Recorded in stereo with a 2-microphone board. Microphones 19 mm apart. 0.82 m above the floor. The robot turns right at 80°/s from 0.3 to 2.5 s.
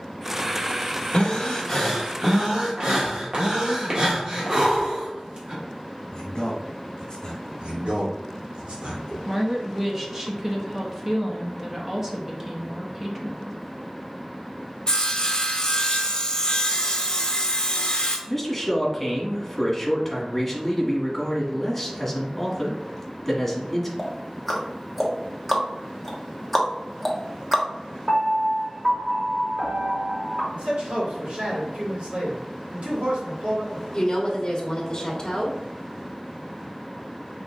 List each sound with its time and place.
1.1 s breathing: 115° left, 1.4 m; by 5.5 s 135° right, 1.4 m
6.1 s a man speaking: 35° left (ahead or behind), 1.7 m
7.6 s a man speaking: 65° right (ahead or behind), 2.5 m
9.2 s a woman speaking: 15° right (ahead or behind), 1.0 m
14.9 s sawing: 40° left (ahead or behind), 0.8 m
18.3 s a man speaking: 5° left (ahead or behind), 1.8 m
24.0 s ticking: centre (ahead or behind), 1.2 m
28.1 s a piano: 40° right (ahead or behind), 2.5 m
30.5 s a man speaking: 65° right (ahead or behind), 2.5 m
33.9 s a woman speaking: 30° left (ahead or behind), 1.3 m